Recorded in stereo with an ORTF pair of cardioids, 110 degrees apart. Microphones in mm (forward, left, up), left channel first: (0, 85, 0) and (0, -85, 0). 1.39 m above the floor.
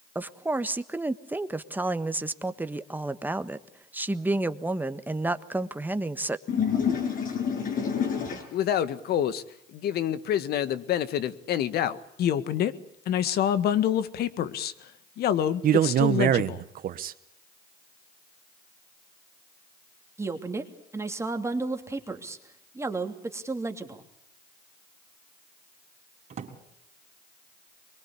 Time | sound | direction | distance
0.1 | a woman speaking | 10° right | 1.3 m
6.5 | a splash | 55° left | 6.5 m
8.5 | a man speaking | 70° left | 1.7 m
12.2 | a woman speaking | 70° left | 1.7 m
15.6 | a man speaking | 60° right | 1.2 m
20.2 | a woman speaking | 15° right | 3 m
26.3 | a drawer | 45° right | 3.5 m